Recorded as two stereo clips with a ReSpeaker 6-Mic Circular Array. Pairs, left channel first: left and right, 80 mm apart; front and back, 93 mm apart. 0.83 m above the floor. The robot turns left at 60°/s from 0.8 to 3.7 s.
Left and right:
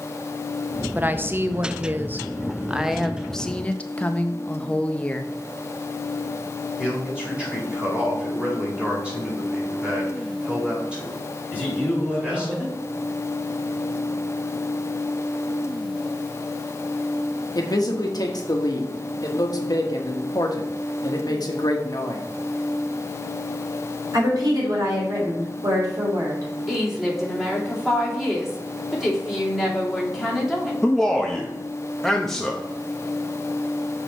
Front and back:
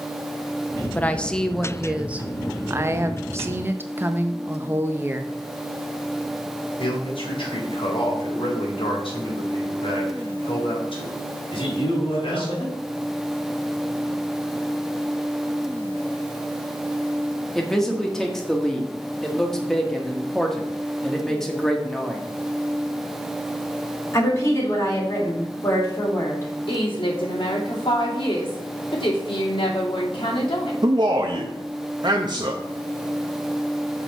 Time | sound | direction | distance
0.9 | a woman speaking | 50° right | 0.5 m
6.8 | a man speaking | 15° right | 3 m
11.5 | a man speaking | 15° right | 4 m
17.6 | a man speaking | 85° left | 1.1 m
24.1 | a woman speaking | 55° right | 3 m
26.7 | a woman speaking | 5° right | 2.5 m
30.8 | a man speaking | 175° left | 0.6 m